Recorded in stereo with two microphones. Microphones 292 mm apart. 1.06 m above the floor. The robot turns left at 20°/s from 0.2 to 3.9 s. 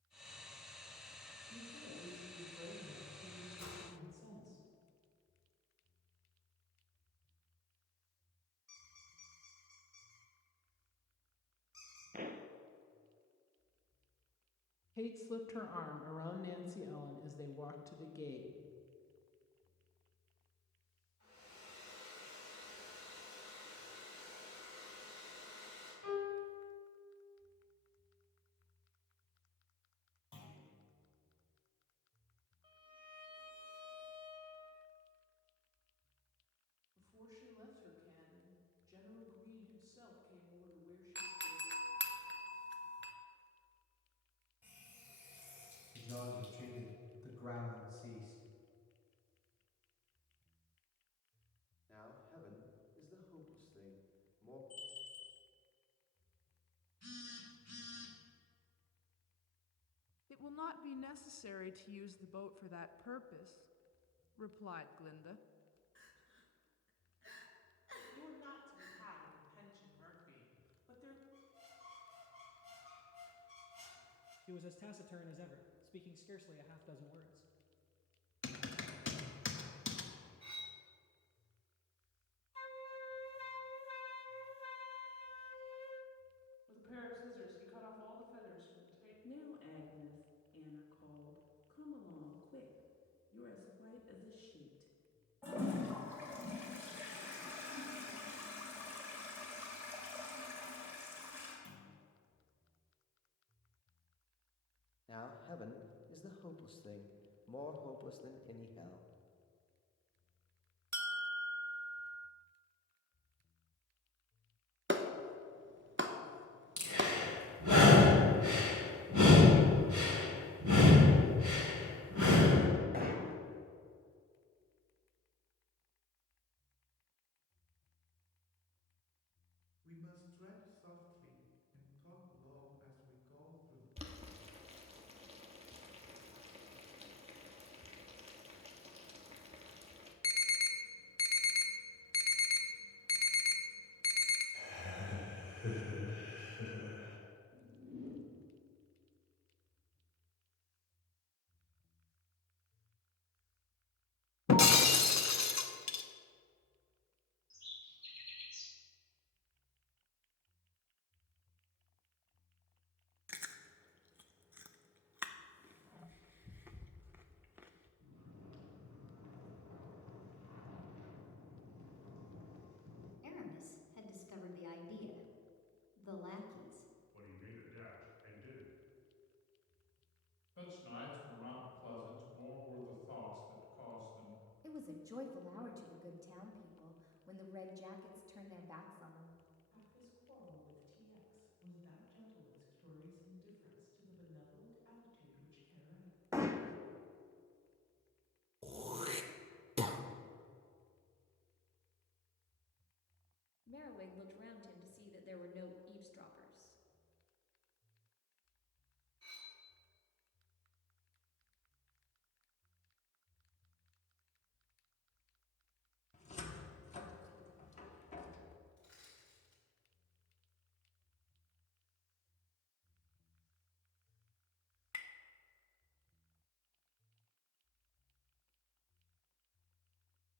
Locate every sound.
1.5 s a woman speaking: 145° right, 4.5 m; by 4.6 s 170° left, 4.5 m
3.6 s a gunshot: 70° right (ahead or behind), 1.3 m
8.7 s a squeak: 10° right (ahead or behind), 4 m
12.1 s a pop: 30° right (ahead or behind), 0.6 m
15.0 s a woman speaking: 10° left (ahead or behind), 1.0 m
21.2 s a hair dryer: 65° right (ahead or behind), 4 m
26.0 s a piano: 85° right, 3.5 m
30.3 s a clunk: 15° right (ahead or behind), 4 m
32.6 s a violin: 15° right (ahead or behind), 1.3 m
37.0 s a woman speaking: 10° right (ahead or behind), 2.5 m
41.1 s a doorbell: 40° right (ahead or behind), 0.8 m
44.6 s a running tap: 5° right (ahead or behind), 2.5 m
45.9 s a man speaking: 10° left (ahead or behind), 5 m
51.9 s a man speaking: 5° left (ahead or behind), 2 m
54.7 s a bell: 30° left (ahead or behind), 2.5 m
57.0 s a phone buzzing: 60° right (ahead or behind), 1.6 m
60.3 s a woman speaking: 65° left (ahead or behind), 0.5 m
66.0 s crying: 40° right (ahead or behind), 1.2 m
68.1 s a woman speaking: 10° left (ahead or behind), 3 m
71.3 s a squeak: 25° right (ahead or behind), 2 m
74.5 s a man speaking: 30° left (ahead or behind), 0.6 m
78.4 s typing on a keyboard: 40° left (ahead or behind), 1.1 m
80.4 s cutlery clinking: 70° right (ahead or behind), 1.3 m
82.5 s a flute: 20° left (ahead or behind), 0.7 m
86.7 s a woman speaking: centre (ahead or behind), 5 m
89.2 s a woman speaking: 35° left (ahead or behind), 1.4 m
95.4 s a toilet flushing: 5° right (ahead or behind), 2.5 m
101.7 s a clunk: 70° left (ahead or behind), 1.9 m
105.1 s a man speaking: 15° left (ahead or behind), 1.1 m
110.9 s a bell: 65° right (ahead or behind), 0.6 m
114.9 s a clap: 40° right (ahead or behind), 0.8 m
116.8 s breathing: 85° right, 2.5 m
122.9 s hammering: 30° right (ahead or behind), 1.3 m
129.8 s a man speaking: 50° right (ahead or behind), 3 m
134.0 s boiling: 20° right (ahead or behind), 1.2 m
140.2 s an alarm: 50° left (ahead or behind), 1.0 m
144.5 s laughter: 40° left (ahead or behind), 4 m
147.5 s a whoosh: 35° right (ahead or behind), 5 m
154.5 s breaking glass: 65° left (ahead or behind), 1.0 m
157.5 s a bird: 70° right (ahead or behind), 2.5 m
163.3 s chewing: 5° right (ahead or behind), 0.6 m
168.0 s snoring: 75° right (ahead or behind), 2.5 m
173.2 s a woman speaking: 90° left, 1.7 m
177.1 s a man speaking: 55° right (ahead or behind), 4 m
180.6 s a man speaking: 40° left (ahead or behind), 5 m
184.6 s a woman speaking: 10° right (ahead or behind), 1.8 m
189.7 s a woman speaking: 40° right (ahead or behind), 4.5 m
196.3 s hammering: 10° right (ahead or behind), 0.6 m
198.6 s throat clearing: 20° right (ahead or behind), 0.7 m
203.7 s a woman speaking: 35° left (ahead or behind), 1.4 m
209.2 s cutlery clinking: 55° right (ahead or behind), 2 m
216.1 s a cupboard door: 25° left (ahead or behind), 1.0 m
218.8 s crushing: 5° left (ahead or behind), 5.5 m
224.9 s tapping: 70° left (ahead or behind), 0.9 m